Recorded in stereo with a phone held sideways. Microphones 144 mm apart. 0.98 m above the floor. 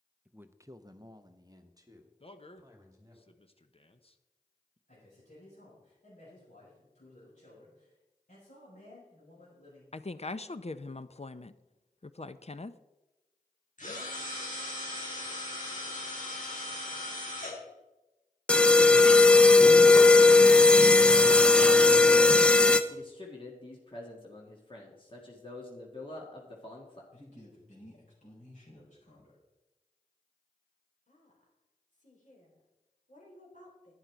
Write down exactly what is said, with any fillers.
It would kill them all in the end, too. Dogger, never... said Mister Dance. I visited his home and met his wife and two little children, and saw a man and a woman living... I think I shall give him employment, replied Kenneth. He distributed these presents among his friends, such as those in the villa of the Falling Cloud. Did he give any explanation of his conduct? Ah, see here. What are you about then?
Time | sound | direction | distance
0.2 | a man speaking | 10° right (ahead or behind) | 0.7 m
2.2 | a man speaking | 40° left (ahead or behind) | 1.0 m
4.9 | a man speaking | 70° left (ahead or behind) | 6 m
9.9 | a woman speaking | 45° left (ahead or behind) | 0.6 m
13.8 | a drill | 60° left (ahead or behind) | 5 m
18.5 | an alarm | 5° left (ahead or behind) | 0.6 m
22.9 | a man speaking | 35° left (ahead or behind) | 1.8 m
27.1 | a man speaking | 65° left (ahead or behind) | 5 m
31.1 | a woman speaking | 60° left (ahead or behind) | 4 m